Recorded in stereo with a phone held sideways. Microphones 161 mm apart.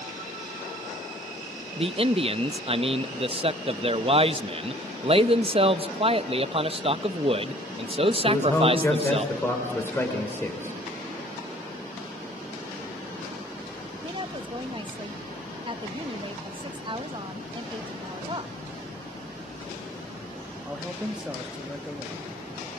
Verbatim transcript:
The Indians, I mean the sect of their wise men, lay themselves quietly upon a stock of wood, and so sacrifice themselves. Just as the clocks were striking six. Peanut was going nicely at the uni rate of six hours on and eighteen hours off. I'll help him start to work away.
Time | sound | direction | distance
1.8 | a man speaking | 35° right (ahead or behind) | 0.5 m
8.2 | a man speaking | 15° left (ahead or behind) | 3.5 m
14.0 | a woman speaking | 30° right (ahead or behind) | 0.9 m
20.6 | a man speaking | 5° right (ahead or behind) | 0.9 m